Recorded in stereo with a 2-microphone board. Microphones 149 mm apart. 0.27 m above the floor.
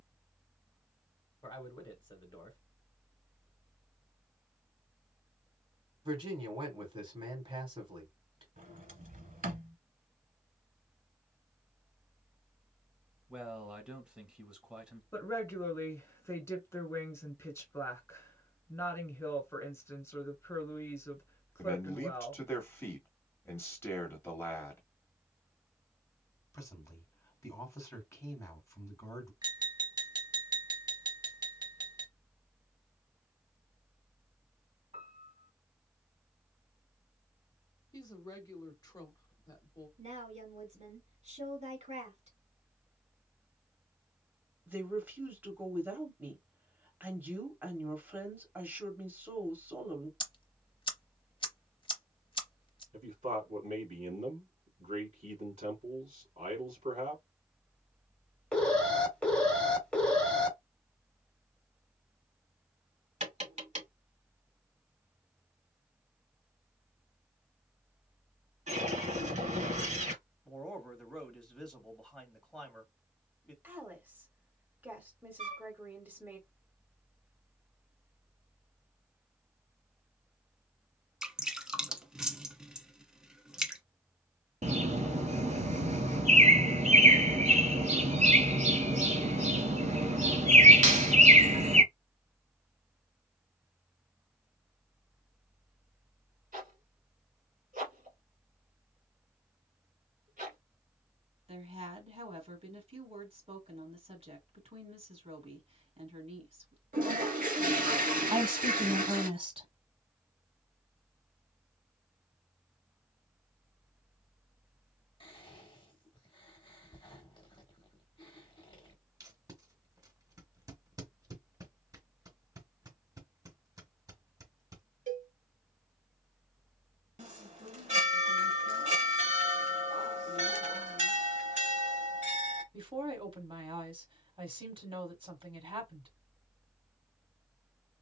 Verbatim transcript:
"Or I would wit it," said the dwarf. Virginia went with this man passively. Well, I don't think he was quite... But regularly, they dipped their wings in pitch black. Notting Hill, for instance, or the purlieus of Clerkenwell. The men leaped to their feet and stared at the lad. Presently, the officer came out from the guard... He's a regular trump, that bull. Now, young woodsman, show thy craft. They refused to go without me, and you and your friends assured me so solemnly. Have you thought what may be in them? Great heathen temples, idols perhaps? Moreover, the road is visible behind the climber. It... Alice! Gasped Missus Gregory in dismay. There had, however, been a few words spoken on the subject between Missus Roby and her niece. I am speaking in earnest. Before I opened my eyes, I seemed to know that something had happened.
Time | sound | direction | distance
1.4 | a man speaking | 30° left (ahead or behind) | 1.2 m
6.0 | a man speaking | 35° right (ahead or behind) | 1.9 m
8.6 | a sliding door | 65° right (ahead or behind) | 0.9 m
13.3 | a man speaking | 5° right (ahead or behind) | 1.1 m
15.1 | a woman speaking | 20° left (ahead or behind) | 1.5 m
21.6 | a man speaking | 15° left (ahead or behind) | 1.3 m
26.5 | a man speaking | 20° left (ahead or behind) | 1.8 m
29.4 | tapping | 30° right (ahead or behind) | 1.5 m
34.9 | a piano | 55° right (ahead or behind) | 2.5 m
37.9 | a woman speaking | 25° left (ahead or behind) | 1.3 m
40.0 | a woman speaking | 50° right (ahead or behind) | 3 m
44.7 | a woman speaking | 15° right (ahead or behind) | 1.5 m
50.2 | ticking | 35° left (ahead or behind) | 0.8 m
52.9 | a man speaking | 55° right (ahead or behind) | 2.5 m
58.5 | an alarm | 10° left (ahead or behind) | 2 m
63.2 | tapping | 50° right (ahead or behind) | 2.5 m
68.7 | a whoosh | 55° right (ahead or behind) | 2 m
70.5 | a man speaking | 5° left (ahead or behind) | 1.6 m
73.6 | a woman speaking | 10° right (ahead or behind) | 1.5 m
75.4 | a flute | 55° right (ahead or behind) | 0.9 m
81.2 | dripping | 5° right (ahead or behind) | 0.7 m
84.6 | a bird | 50° right (ahead or behind) | 0.8 m
90.8 | a clap | 55° right (ahead or behind) | 2 m
96.5 | a zipper | 70° right (ahead or behind) | 2.5 m
101.5 | a woman speaking | 45° right (ahead or behind) | 2.5 m
106.9 | a toilet flushing | 70° right (ahead or behind) | 0.6 m
108.3 | a woman speaking | 40° right (ahead or behind) | 1.3 m
115.2 | whispering | 35° left (ahead or behind) | 1.1 m
119.2 | tape being pulled | 25° right (ahead or behind) | 1.4 m
125.1 | a cowbell | 60° right (ahead or behind) | 0.5 m
127.2 | a chime | 55° right (ahead or behind) | 1.0 m
132.7 | a woman speaking | 40° right (ahead or behind) | 1.6 m